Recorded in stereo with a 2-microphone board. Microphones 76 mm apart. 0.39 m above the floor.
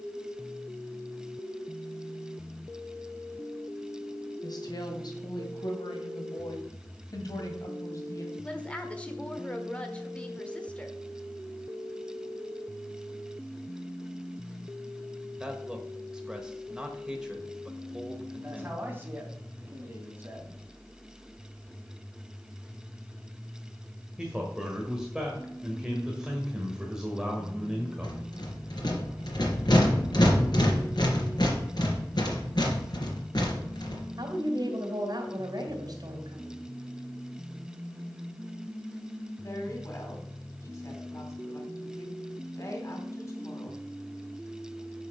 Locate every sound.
4.4 s a woman speaking: 60° left (ahead or behind), 2.5 m; by 8.3 s 40° left (ahead or behind), 2.5 m
8.4 s a woman speaking: 15° left (ahead or behind), 1.1 m
15.4 s a man speaking: 10° right (ahead or behind), 1.2 m
18.4 s a man speaking: 25° right (ahead or behind), 2.5 m
24.2 s a man speaking: 10° right (ahead or behind), 1.6 m
28.0 s a rattle: 70° left (ahead or behind), 3 m
34.2 s a woman speaking: 65° right (ahead or behind), 2.5 m
39.4 s a woman speaking: 40° left (ahead or behind), 3 m